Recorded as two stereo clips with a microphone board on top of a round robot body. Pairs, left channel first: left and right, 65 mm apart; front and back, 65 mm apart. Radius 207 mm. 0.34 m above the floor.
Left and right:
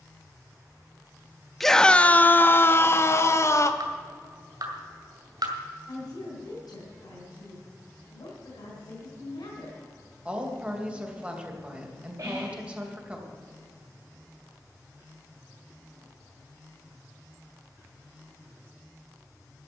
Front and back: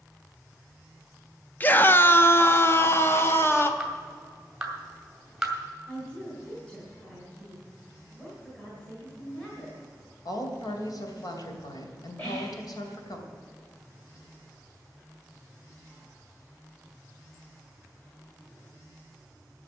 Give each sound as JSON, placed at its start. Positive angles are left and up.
{"t": 1.6, "sound": "a scream", "azimuth_deg": 5, "distance_m": 0.9}
{"t": 3.8, "sound": "dripping", "azimuth_deg": -95, "distance_m": 2.5}
{"t": 5.9, "sound": "a woman speaking", "azimuth_deg": 75, "distance_m": 3.5}
{"t": 10.2, "sound": "a woman speaking", "azimuth_deg": -20, "distance_m": 3.0}
{"t": 12.2, "sound": "whispering", "azimuth_deg": -65, "distance_m": 3.0}